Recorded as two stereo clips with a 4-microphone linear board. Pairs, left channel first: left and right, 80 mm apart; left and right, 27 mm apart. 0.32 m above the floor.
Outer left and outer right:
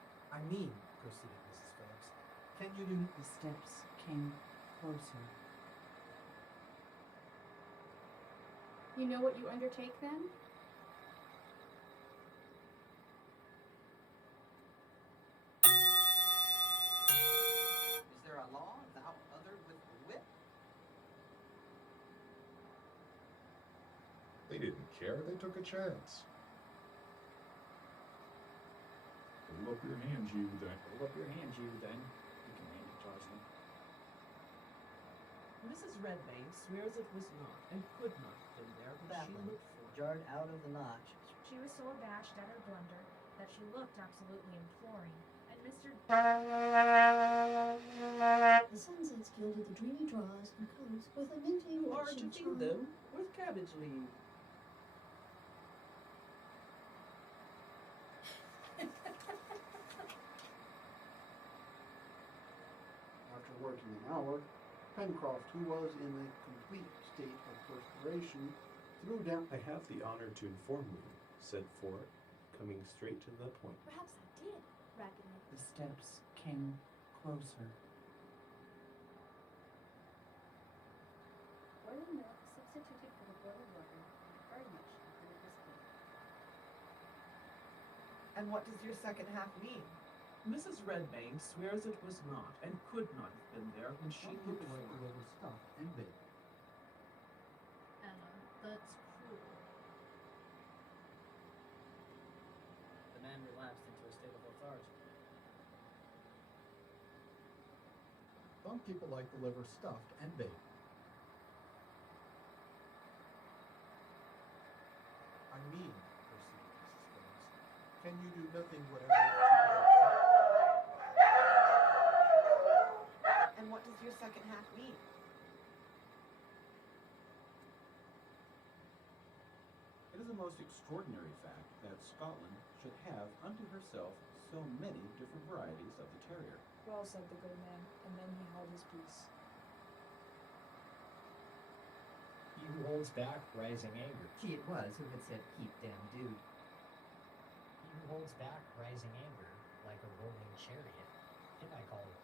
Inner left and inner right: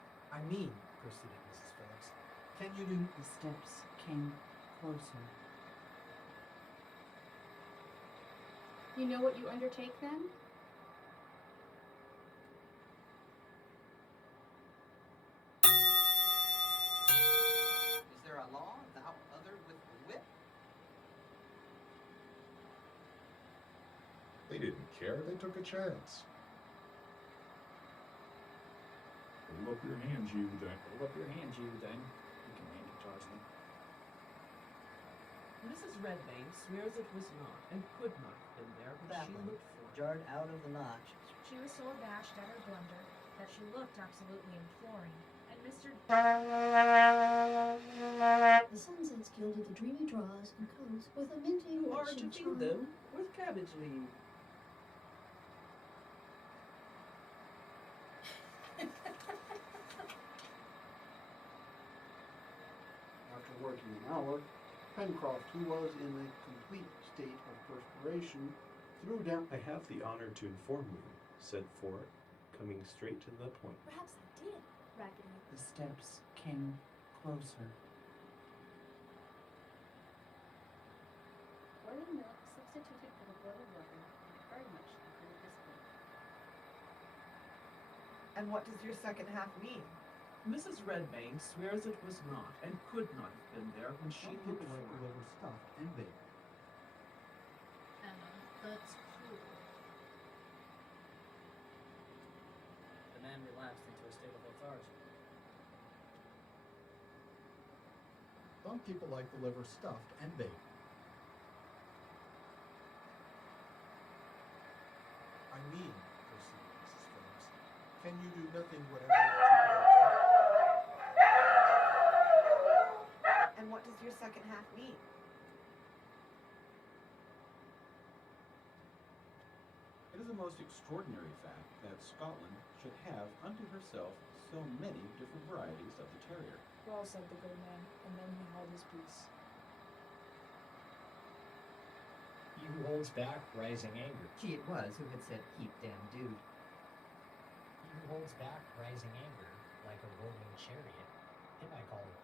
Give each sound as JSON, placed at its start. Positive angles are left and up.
{"t": 0.3, "sound": "a man speaking", "side_deg": 30, "distance_m": 1.7}
{"t": 3.2, "sound": "a woman speaking", "side_deg": -25, "distance_m": 1.0}
{"t": 8.9, "sound": "a woman speaking", "side_deg": -30, "distance_m": 1.2}
{"t": 15.6, "sound": "a bell", "side_deg": 25, "distance_m": 0.7}
{"t": 18.1, "sound": "a man speaking", "side_deg": 25, "distance_m": 1.9}
{"t": 24.5, "sound": "a man speaking", "side_deg": -5, "distance_m": 1.2}
{"t": 29.5, "sound": "a man speaking", "side_deg": 5, "distance_m": 1.7}
{"t": 30.9, "sound": "a man speaking", "side_deg": 20, "distance_m": 1.1}
{"t": 35.6, "sound": "a woman speaking", "side_deg": -45, "distance_m": 1.2}
{"t": 39.1, "sound": "a man speaking", "side_deg": 20, "distance_m": 1.9}
{"t": 41.4, "sound": "a woman speaking", "side_deg": -20, "distance_m": 2.5}
{"t": 46.1, "sound": "a trumpet", "side_deg": -5, "distance_m": 1.1}
{"t": 48.7, "sound": "a woman speaking", "side_deg": 35, "distance_m": 1.7}
{"t": 51.7, "sound": "a woman speaking", "side_deg": 0, "distance_m": 1.0}
{"t": 58.2, "sound": "a giggle", "side_deg": 35, "distance_m": 1.8}
{"t": 63.3, "sound": "a man speaking", "side_deg": -20, "distance_m": 1.1}
{"t": 69.5, "sound": "a man speaking", "side_deg": -30, "distance_m": 1.0}
{"t": 73.9, "sound": "a woman speaking", "side_deg": 10, "distance_m": 1.0}
{"t": 75.5, "sound": "a woman speaking", "side_deg": 20, "distance_m": 1.5}
{"t": 81.8, "sound": "a woman speaking", "side_deg": 25, "distance_m": 2.0}
{"t": 88.3, "sound": "a woman speaking", "side_deg": 30, "distance_m": 1.6}
{"t": 90.4, "sound": "a woman speaking", "side_deg": 0, "distance_m": 1.8}
{"t": 94.2, "sound": "a man speaking", "side_deg": 5, "distance_m": 2.0}
{"t": 98.0, "sound": "a woman speaking", "side_deg": -20, "distance_m": 2.5}
{"t": 103.1, "sound": "a man speaking", "side_deg": -10, "distance_m": 1.2}
{"t": 108.6, "sound": "a man speaking", "side_deg": 20, "distance_m": 1.3}
{"t": 115.5, "sound": "a man speaking", "side_deg": -15, "distance_m": 0.9}
{"t": 119.1, "sound": "a dog barking", "side_deg": -60, "distance_m": 1.0}
{"t": 123.6, "sound": "a woman speaking", "side_deg": 20, "distance_m": 1.7}
{"t": 130.1, "sound": "a man speaking", "side_deg": 25, "distance_m": 1.3}
{"t": 136.8, "sound": "a woman speaking", "side_deg": 0, "distance_m": 0.9}
{"t": 142.6, "sound": "a man speaking", "side_deg": 25, "distance_m": 1.2}
{"t": 144.4, "sound": "a woman speaking", "side_deg": -25, "distance_m": 1.8}
{"t": 147.8, "sound": "a man speaking", "side_deg": 0, "distance_m": 2.0}